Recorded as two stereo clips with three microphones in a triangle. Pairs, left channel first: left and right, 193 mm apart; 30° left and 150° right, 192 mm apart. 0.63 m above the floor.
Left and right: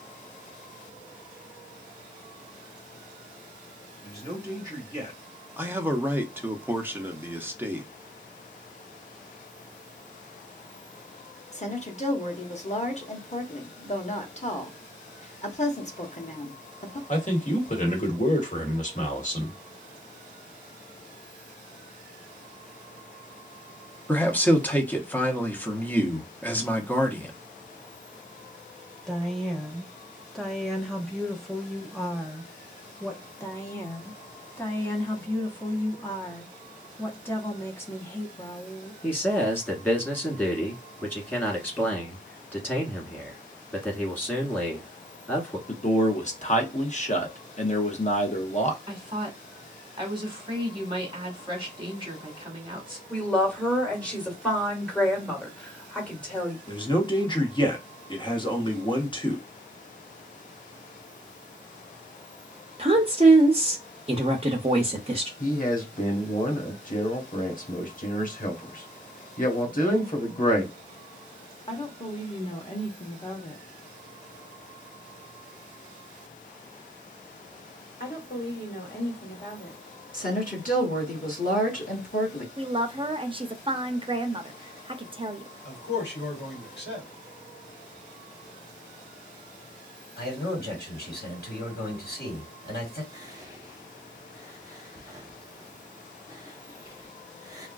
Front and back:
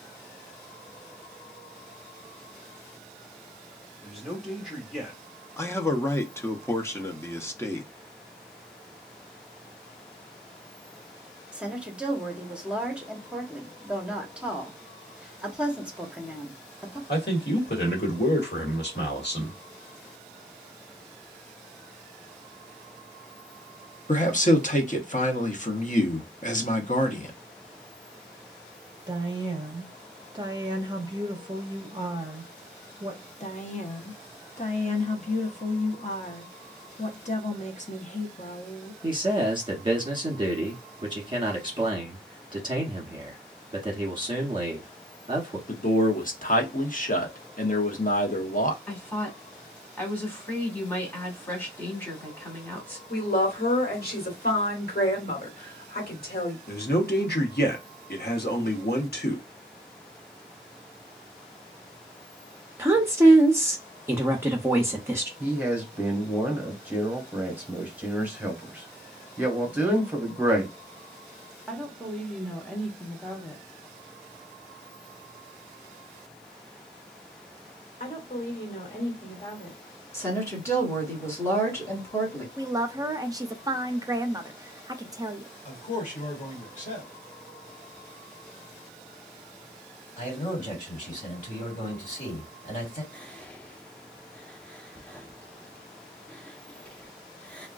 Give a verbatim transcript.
There's no danger yet. I have a right to a portion of the estate. Senator Dilworthy was large and portly, though not tall. A pleasant-spoken man. I think you put in a good word for him, Miss Mallison. Perhaps he'll take it finally from you, as my guardian. Diane, Diane, how beautiful you are. What, Diane, Diane, how beautiful you are. What devil makes me hate Raoul? He says that business and duty, which he cannot explain, detain him here, but that he will soon leave. Of what? The door was tightly shut, and there was neither lock. I thought, I was afraid you might add fresh danger by coming out. We love her, and she's a fine grandmother. I can tell you. There's no danger yet. It has only one tooth. Constance, interrupted a voice at this. He has been one of General Grant's most generous helpers. Yet while doing for the great. I don't believe you know anything about it. I don't believe you know anything about it. Senator Dilworthy was large and portly. We love her, and she's a fine grandmother. I can tell you. Of course you are going to accept. I have no objection, she said, to your going to see. And I think...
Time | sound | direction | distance
4.0 | a man speaking | 65° right | 1.2 m
5.6 | a man speaking | 25° right | 0.5 m
11.5 | a woman speaking | 130° left | 0.9 m
17.1 | a man speaking | 45° left | 1.3 m
24.1 | a man speaking | 15° left | 0.8 m
29.1 | a woman speaking | 175° left | 0.7 m
33.4 | a woman speaking | 20° left | 0.7 m
39.0 | a man speaking | 165° left | 1.3 m
45.7 | a man speaking | 55° left | 0.8 m
48.9 | a woman speaking | 45° right | 1.4 m
53.1 | a woman speaking | 5° left | 1.4 m
56.7 | a man speaking | 30° left | 1.0 m
62.8 | a woman speaking | 85° right | 0.6 m
65.4 | a man speaking | 130° left | 1.2 m
71.7 | a woman speaking | 110° left | 1.0 m
78.0 | a woman speaking | 70° left | 1.6 m
80.1 | a woman speaking | 100° left | 1.6 m
82.6 | a woman speaking | 100° right | 0.6 m
85.7 | a man speaking | 75° left | 1.6 m
90.2 | a man speaking | 70° left | 1.8 m
93.1 | whispering | 45° right | 0.8 m